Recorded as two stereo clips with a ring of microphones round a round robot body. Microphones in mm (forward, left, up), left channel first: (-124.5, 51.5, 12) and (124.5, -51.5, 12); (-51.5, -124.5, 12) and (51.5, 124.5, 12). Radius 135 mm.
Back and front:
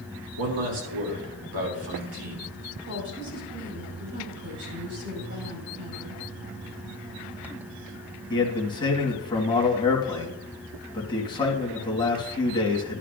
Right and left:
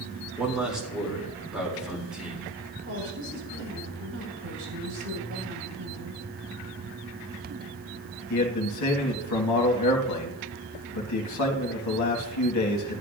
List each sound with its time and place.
0.4 s a man speaking: 20° right, 3 m
2.8 s a woman speaking: 25° left, 5.5 m
8.3 s a man speaking: 130° right, 1.6 m